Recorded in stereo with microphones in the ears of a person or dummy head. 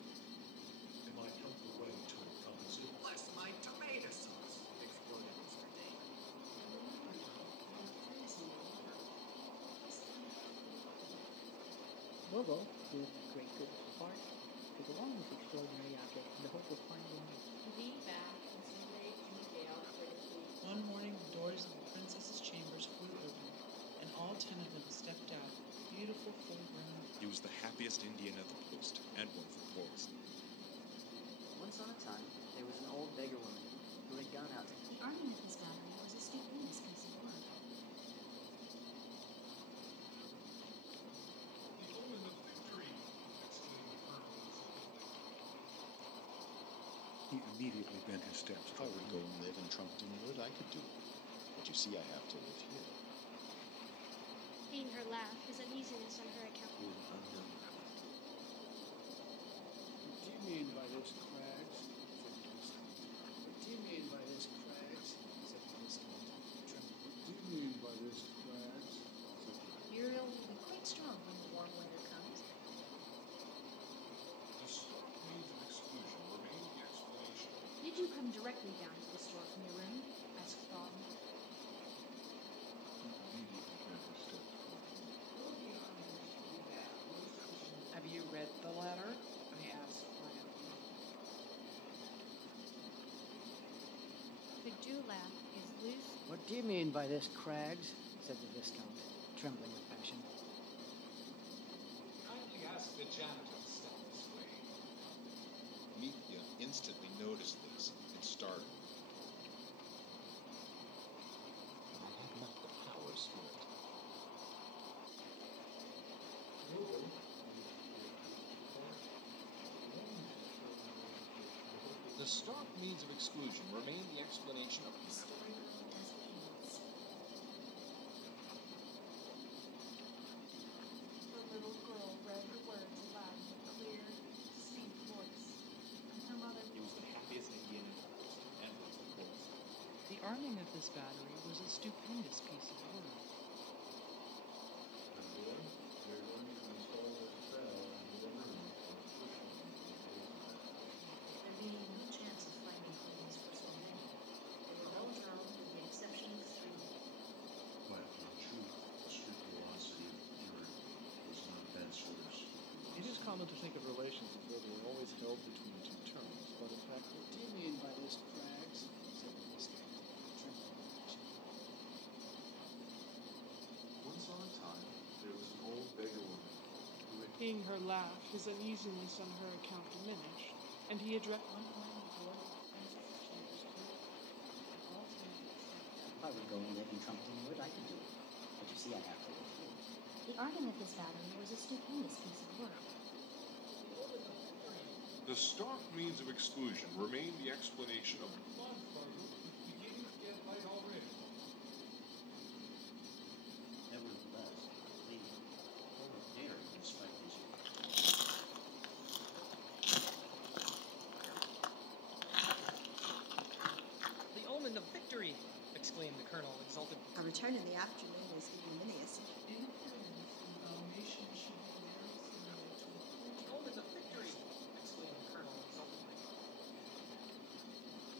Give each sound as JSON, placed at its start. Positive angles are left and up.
{"t": 1.1, "sound": "a man speaking", "side_deg": 65, "distance_m": 5.0}
{"t": 3.0, "sound": "a man speaking", "side_deg": -70, "distance_m": 2.5}
{"t": 6.6, "sound": "a woman speaking", "side_deg": 65, "distance_m": 8.0}
{"t": 12.3, "sound": "a man speaking", "side_deg": 50, "distance_m": 1.0}
{"t": 17.6, "sound": "a woman speaking", "side_deg": 45, "distance_m": 2.5}
{"t": 20.6, "sound": "a woman speaking", "side_deg": -40, "distance_m": 1.6}
{"t": 27.2, "sound": "a man speaking", "side_deg": 45, "distance_m": 0.7}
{"t": 31.6, "sound": "a man speaking", "side_deg": 15, "distance_m": 1.9}
{"t": 34.9, "sound": "a woman speaking", "side_deg": -90, "distance_m": 1.7}
{"t": 41.8, "sound": "a man speaking", "side_deg": 50, "distance_m": 7.5}
{"t": 47.3, "sound": "a man speaking", "side_deg": 55, "distance_m": 0.9}
{"t": 48.7, "sound": "a man speaking", "side_deg": 30, "distance_m": 0.8}
{"t": 54.7, "sound": "a woman speaking", "side_deg": 0, "distance_m": 1.8}
{"t": 56.8, "sound": "a man speaking", "side_deg": 40, "distance_m": 1.5}
{"t": 60.0, "sound": "a man speaking", "side_deg": 40, "distance_m": 1.5}
{"t": 63.4, "sound": "a man speaking", "side_deg": 60, "distance_m": 3.0}
{"t": 67.0, "sound": "a man speaking", "side_deg": -20, "distance_m": 1.2}
{"t": 69.9, "sound": "a woman speaking", "side_deg": 85, "distance_m": 2.5}
{"t": 74.6, "sound": "a man speaking", "side_deg": 70, "distance_m": 6.0}
{"t": 77.8, "sound": "a woman speaking", "side_deg": -5, "distance_m": 1.4}
{"t": 83.0, "sound": "a man speaking", "side_deg": 0, "distance_m": 1.4}
{"t": 85.3, "sound": "a woman speaking", "side_deg": 50, "distance_m": 9.5}
{"t": 87.9, "sound": "a woman speaking", "side_deg": -5, "distance_m": 2.0}
{"t": 94.6, "sound": "a woman speaking", "side_deg": 50, "distance_m": 0.6}
{"t": 96.3, "sound": "a man speaking", "side_deg": -5, "distance_m": 0.6}
{"t": 102.2, "sound": "a man speaking", "side_deg": 10, "distance_m": 5.5}
{"t": 105.9, "sound": "a man speaking", "side_deg": 35, "distance_m": 1.4}
{"t": 111.9, "sound": "a man speaking", "side_deg": -25, "distance_m": 0.6}
{"t": 116.6, "sound": "a man speaking", "side_deg": 85, "distance_m": 5.0}
{"t": 122.2, "sound": "a man speaking", "side_deg": -25, "distance_m": 1.1}
{"t": 125.0, "sound": "a woman speaking", "side_deg": 75, "distance_m": 6.0}
{"t": 131.3, "sound": "a woman speaking", "side_deg": -10, "distance_m": 3.0}
{"t": 136.7, "sound": "a man speaking", "side_deg": -40, "distance_m": 2.0}
{"t": 140.1, "sound": "a woman speaking", "side_deg": -5, "distance_m": 0.7}
{"t": 145.1, "sound": "a man speaking", "side_deg": 85, "distance_m": 5.5}
{"t": 151.4, "sound": "a woman speaking", "side_deg": -55, "distance_m": 4.5}
{"t": 157.9, "sound": "a man speaking", "side_deg": -45, "distance_m": 3.0}
{"t": 162.9, "sound": "a man speaking", "side_deg": -30, "distance_m": 0.9}
{"t": 167.1, "sound": "a man speaking", "side_deg": 25, "distance_m": 2.0}
{"t": 174.0, "sound": "a man speaking", "side_deg": -15, "distance_m": 3.5}
{"t": 177.4, "sound": "a woman speaking", "side_deg": -30, "distance_m": 0.8}
{"t": 181.5, "sound": "a woman speaking", "side_deg": 35, "distance_m": 7.0}
{"t": 186.2, "sound": "a man speaking", "side_deg": 20, "distance_m": 2.5}
{"t": 190.3, "sound": "a woman speaking", "side_deg": -20, "distance_m": 1.6}
{"t": 193.8, "sound": "a man speaking", "side_deg": -10, "distance_m": 5.5}
{"t": 195.3, "sound": "a man speaking", "side_deg": 10, "distance_m": 1.7}
{"t": 198.5, "sound": "a man speaking", "side_deg": -40, "distance_m": 5.0}
{"t": 203.9, "sound": "a man speaking", "side_deg": 35, "distance_m": 2.5}
{"t": 207.5, "sound": "chewing", "side_deg": 45, "distance_m": 0.9}
{"t": 214.3, "sound": "a man speaking", "side_deg": 15, "distance_m": 0.8}
{"t": 217.2, "sound": "a woman speaking", "side_deg": -80, "distance_m": 1.2}
{"t": 219.5, "sound": "a woman speaking", "side_deg": 80, "distance_m": 8.0}
{"t": 223.3, "sound": "a man speaking", "side_deg": 20, "distance_m": 3.0}